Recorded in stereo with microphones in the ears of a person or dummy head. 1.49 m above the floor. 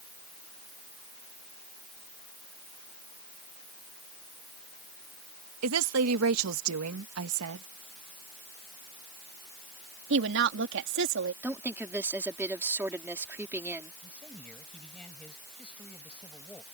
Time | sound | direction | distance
5.6 | a woman speaking | 80° right | ?
10.1 | a woman speaking | 65° right (ahead or behind) | ?
11.4 | a woman speaking | 10° right (ahead or behind) | ?
14.0 | a man speaking | 5° left (ahead or behind) | ?